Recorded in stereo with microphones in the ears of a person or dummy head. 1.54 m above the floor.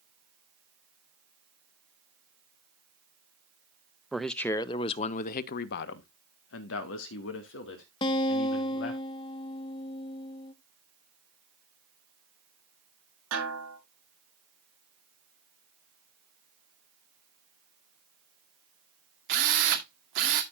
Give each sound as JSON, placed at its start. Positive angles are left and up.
{"t": 4.1, "sound": "a man speaking", "side_deg": 5, "distance_m": 0.9}
{"t": 8.0, "sound": "a guitar", "side_deg": 30, "distance_m": 0.7}
{"t": 13.3, "sound": "a snare drum", "side_deg": -80, "distance_m": 6.0}
{"t": 19.3, "sound": "a drill", "side_deg": -60, "distance_m": 1.9}